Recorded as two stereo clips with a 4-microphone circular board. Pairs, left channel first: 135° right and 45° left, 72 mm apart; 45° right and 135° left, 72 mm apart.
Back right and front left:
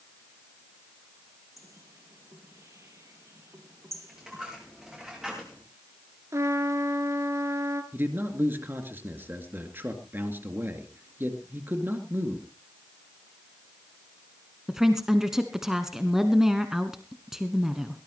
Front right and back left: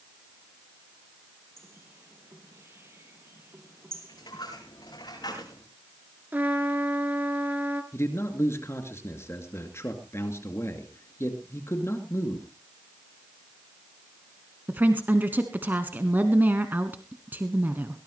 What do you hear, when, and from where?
1.6 s a bird: 85° left, 3 m
4.1 s a dropped coin: 35° right, 6 m
6.3 s a trumpet: 75° left, 1.6 m
7.9 s a man speaking: 5° right, 2.5 m
14.7 s a woman speaking: 120° left, 1.2 m